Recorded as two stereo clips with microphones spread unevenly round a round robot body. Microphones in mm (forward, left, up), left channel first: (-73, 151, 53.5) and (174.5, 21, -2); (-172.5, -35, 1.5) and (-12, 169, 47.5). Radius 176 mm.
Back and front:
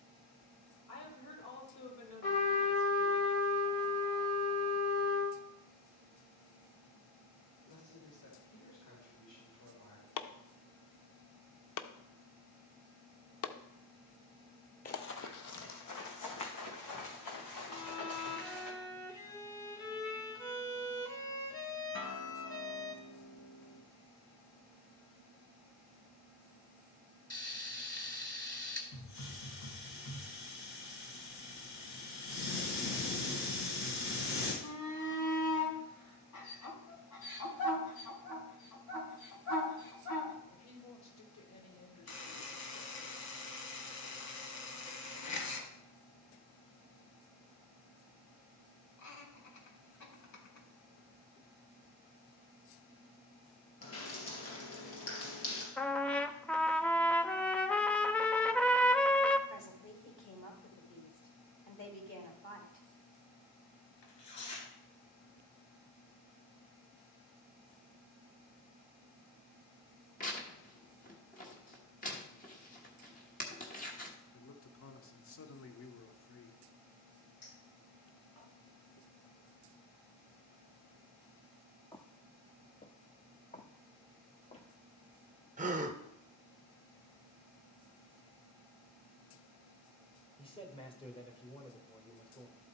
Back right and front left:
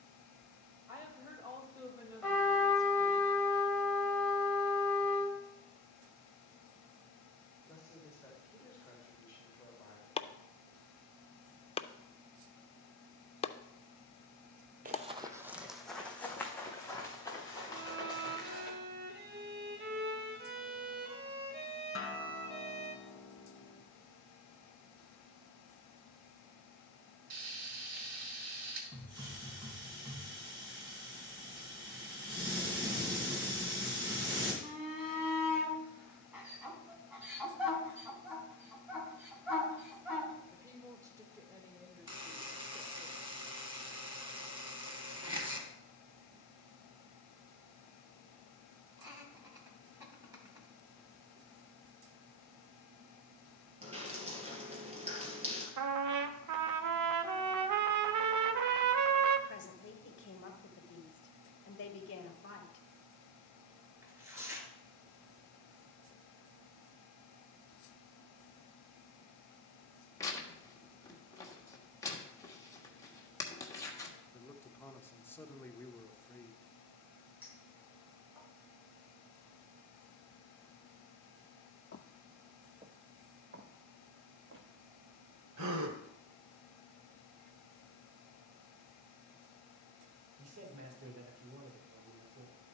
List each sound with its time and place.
0.9 s a woman speaking: 135° left, 3 m
2.2 s a trumpet: 145° left, 2.5 m
7.7 s a man speaking: 160° left, 2 m
10.2 s chopping: 175° left, 0.5 m
14.8 s running footsteps: 100° left, 0.9 m; by 18.7 s 155° left, 5 m
17.7 s a violin: 65° left, 1.3 m
21.9 s a guitar: 170° right, 1.3 m
27.3 s frying: 75° left, 3 m
28.9 s a hiss: 125° left, 3.5 m
34.6 s a shout: 140° left, 3.5 m
40.5 s a woman speaking: 135° left, 1.5 m
42.1 s a buzzer: 125° left, 1.7 m
49.0 s laughter: 130° left, 3 m
53.8 s dripping: 120° left, 3 m
55.8 s a trumpet: 60° left, 0.6 m
59.5 s a woman speaking: 155° right, 1.4 m
64.0 s tearing paper: 130° left, 2.5 m
70.2 s tearing paper: 160° right, 1.3 m
74.3 s a man speaking: 170° left, 0.9 m
77.4 s a clink: 135° left, 5 m
81.9 s footsteps: 155° right, 0.5 m; by 84.7 s 85° left, 1.8 m
85.6 s a gasp: 30° left, 0.8 m
90.4 s a man speaking: 75° left, 2 m